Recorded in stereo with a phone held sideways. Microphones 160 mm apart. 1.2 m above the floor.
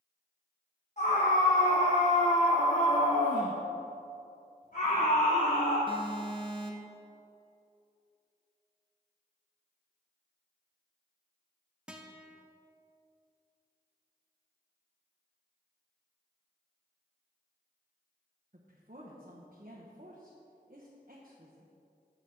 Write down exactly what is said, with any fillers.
Her performance on the pianoforte is exquisite.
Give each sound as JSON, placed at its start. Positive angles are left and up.
{"t": 1.0, "sound": "a scream", "side_deg": 45, "distance_m": 3.0}
{"t": 5.9, "sound": "an alarm", "side_deg": -30, "distance_m": 0.8}
{"t": 11.9, "sound": "a guitar", "side_deg": -5, "distance_m": 0.7}
{"t": 18.5, "sound": "a woman speaking", "side_deg": -60, "distance_m": 0.9}